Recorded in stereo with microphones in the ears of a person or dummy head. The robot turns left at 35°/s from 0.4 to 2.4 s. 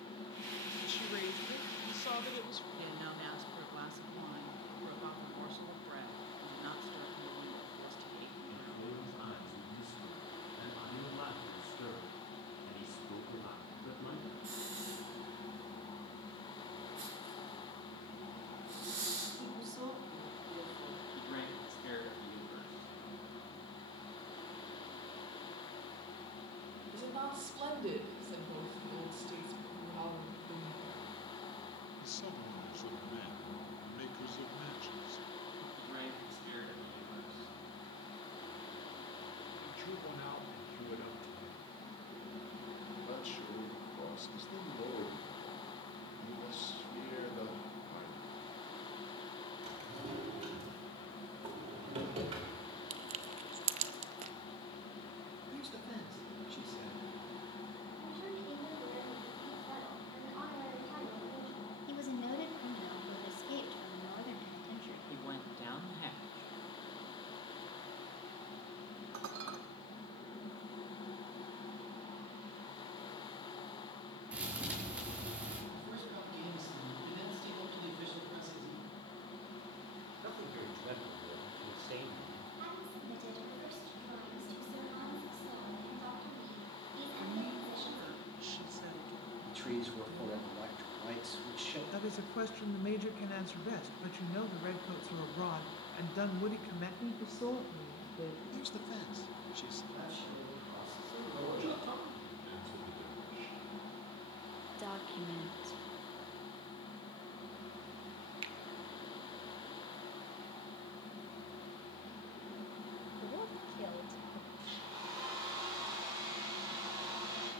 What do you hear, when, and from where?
0.8 s a woman speaking: 85° left, 0.6 m; by 2.7 s 30° left, 0.6 m
2.8 s a woman speaking: 60° right (ahead or behind), 0.8 m
8.5 s a man speaking: 85° left, 1.9 m
14.4 s a hiss: 45° right (ahead or behind), 4.5 m
19.4 s a woman speaking: 20° right (ahead or behind), 2 m
21.1 s a man speaking: 55° left (ahead or behind), 1.3 m
26.9 s a woman speaking: 30° right (ahead or behind), 3 m
32.0 s a man speaking: 85° left, 0.7 m
35.8 s a man speaking: 20° right (ahead or behind), 7 m
39.6 s a man speaking: 55° left (ahead or behind), 1.6 m
43.0 s a man speaking: 45° left (ahead or behind), 1.5 m
49.6 s a drawer: 35° right (ahead or behind), 2.5 m
52.9 s crushing: 35° right (ahead or behind), 0.6 m
55.5 s a man speaking: 5° left (ahead or behind), 7 m
58.0 s a woman speaking: 20° right (ahead or behind), 3.5 m
61.9 s a woman speaking: 50° left (ahead or behind), 1.7 m
65.1 s a man speaking: 20° left (ahead or behind), 1.3 m
69.1 s dishes clattering: 70° right (ahead or behind), 1.1 m
74.3 s a thud: 5° right (ahead or behind), 4.5 m
75.7 s a man speaking: 65° right (ahead or behind), 9 m
80.2 s a man speaking: 55° right (ahead or behind), 2.5 m
82.6 s a woman speaking: 55° right (ahead or behind), 8 m
87.2 s a woman speaking: 55° right (ahead or behind), 0.9 m
89.4 s a man speaking: 5° right (ahead or behind), 1.9 m
91.9 s a woman speaking: 50° left (ahead or behind), 0.8 m
97.0 s a woman speaking: 15° left (ahead or behind), 0.8 m
98.5 s a man speaking: 30° left (ahead or behind), 0.9 m
99.9 s a man speaking: 45° right (ahead or behind), 7.5 m
101.4 s a man speaking: 55° right (ahead or behind), 1.3 m
104.8 s a woman speaking: centre (ahead or behind), 0.5 m
108.4 s a finger snap: 25° right (ahead or behind), 0.7 m
113.2 s a woman speaking: 35° left (ahead or behind), 0.5 m
114.6 s a hair dryer: 30° right (ahead or behind), 5.5 m